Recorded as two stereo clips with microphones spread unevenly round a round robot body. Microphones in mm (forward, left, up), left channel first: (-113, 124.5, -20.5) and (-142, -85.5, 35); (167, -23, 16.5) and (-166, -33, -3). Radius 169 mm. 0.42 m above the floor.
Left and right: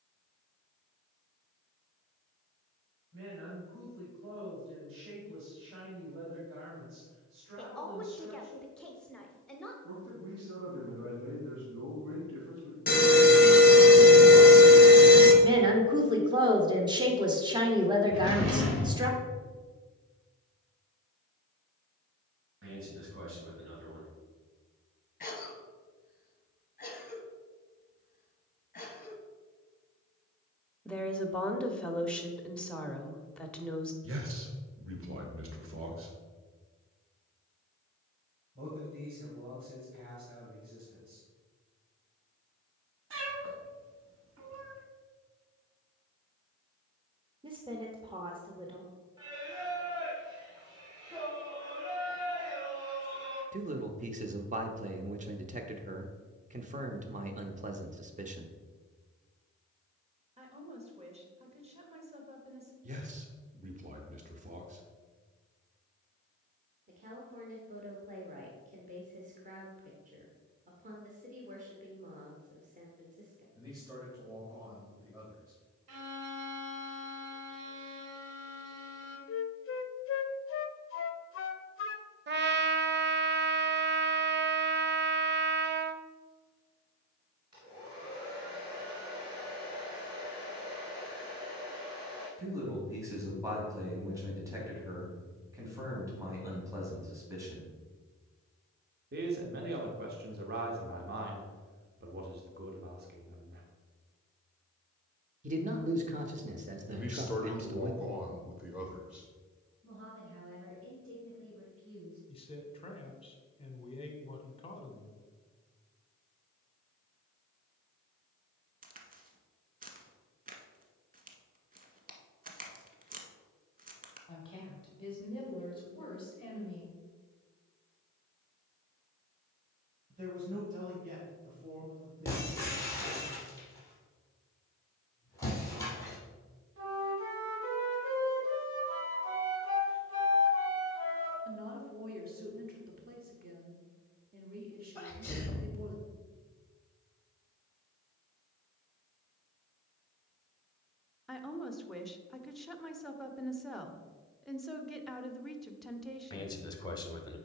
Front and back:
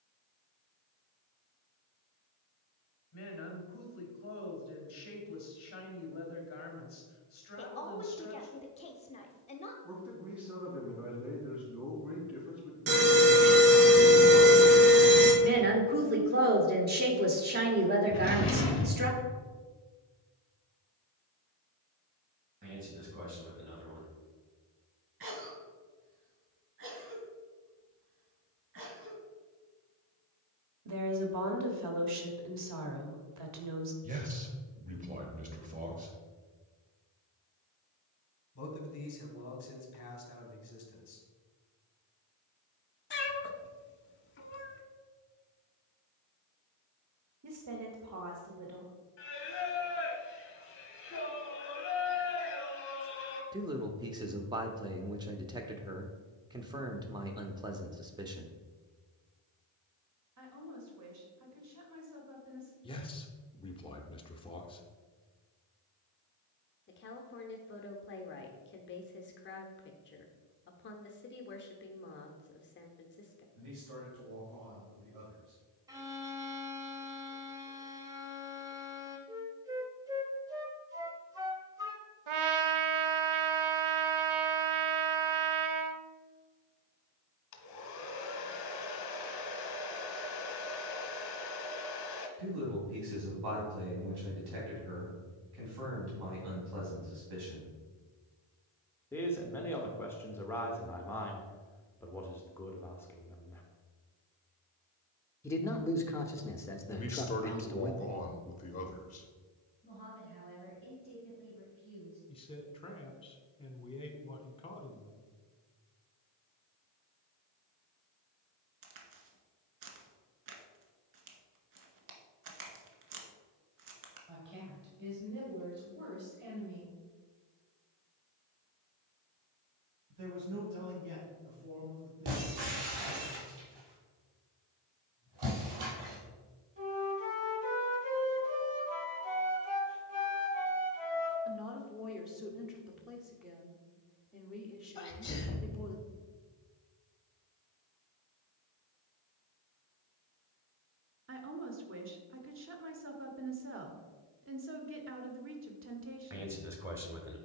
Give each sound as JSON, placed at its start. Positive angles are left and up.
{"t": 3.1, "sound": "a woman speaking", "azimuth_deg": -45, "distance_m": 3.0}
{"t": 7.6, "sound": "a woman speaking", "azimuth_deg": 50, "distance_m": 0.8}
{"t": 9.8, "sound": "a man speaking", "azimuth_deg": -95, "distance_m": 3.0}
{"t": 12.9, "sound": "an alarm", "azimuth_deg": 125, "distance_m": 2.0}
{"t": 15.4, "sound": "a woman speaking", "azimuth_deg": -175, "distance_m": 1.3}
{"t": 18.1, "sound": "a drawer", "azimuth_deg": -75, "distance_m": 3.0}
{"t": 22.6, "sound": "a man speaking", "azimuth_deg": -115, "distance_m": 2.5}
{"t": 25.2, "sound": "a cough", "azimuth_deg": 130, "distance_m": 2.5}
{"t": 30.9, "sound": "a woman speaking", "azimuth_deg": 155, "distance_m": 1.3}
{"t": 34.0, "sound": "a man speaking", "azimuth_deg": -115, "distance_m": 1.5}
{"t": 38.5, "sound": "a man speaking", "azimuth_deg": -35, "distance_m": 2.0}
{"t": 43.1, "sound": "a cat meowing", "azimuth_deg": -55, "distance_m": 0.9}
{"t": 47.4, "sound": "a woman speaking", "azimuth_deg": -175, "distance_m": 1.0}
{"t": 49.2, "sound": "singing", "azimuth_deg": -15, "distance_m": 1.4}
{"t": 53.5, "sound": "a man speaking", "azimuth_deg": -130, "distance_m": 0.7}
{"t": 60.4, "sound": "a woman speaking", "azimuth_deg": -165, "distance_m": 2.0}
{"t": 62.8, "sound": "a man speaking", "azimuth_deg": -55, "distance_m": 0.8}
{"t": 66.9, "sound": "a woman speaking", "azimuth_deg": -40, "distance_m": 0.9}
{"t": 73.5, "sound": "a man speaking", "azimuth_deg": 180, "distance_m": 2.5}
{"t": 75.9, "sound": "a violin", "azimuth_deg": -100, "distance_m": 1.0}
{"t": 79.3, "sound": "a flute", "azimuth_deg": 100, "distance_m": 0.7}
{"t": 82.3, "sound": "a trumpet", "azimuth_deg": -140, "distance_m": 0.6}
{"t": 87.5, "sound": "a hair dryer", "azimuth_deg": -20, "distance_m": 1.2}
{"t": 92.4, "sound": "a man speaking", "azimuth_deg": 180, "distance_m": 2.5}
{"t": 99.1, "sound": "a man speaking", "azimuth_deg": -80, "distance_m": 0.9}
{"t": 105.4, "sound": "a man speaking", "azimuth_deg": -75, "distance_m": 0.7}
{"t": 106.9, "sound": "a man speaking", "azimuth_deg": 20, "distance_m": 0.8}
{"t": 109.8, "sound": "a woman speaking", "azimuth_deg": -105, "distance_m": 3.0}
{"t": 112.3, "sound": "a man speaking", "azimuth_deg": 70, "distance_m": 0.9}
{"t": 118.8, "sound": "a crack", "azimuth_deg": -145, "distance_m": 1.1}
{"t": 124.3, "sound": "a woman speaking", "azimuth_deg": 130, "distance_m": 1.8}
{"t": 130.1, "sound": "a man speaking", "azimuth_deg": -155, "distance_m": 2.5}
{"t": 132.2, "sound": "breaking glass", "azimuth_deg": 160, "distance_m": 3.5}
{"t": 136.8, "sound": "a flute", "azimuth_deg": -110, "distance_m": 2.5}
{"t": 141.4, "sound": "a woman speaking", "azimuth_deg": -100, "distance_m": 1.4}
{"t": 144.9, "sound": "a sneeze", "azimuth_deg": 70, "distance_m": 0.9}
{"t": 151.3, "sound": "a woman speaking", "azimuth_deg": 155, "distance_m": 1.0}
{"t": 156.3, "sound": "a man speaking", "azimuth_deg": 110, "distance_m": 1.1}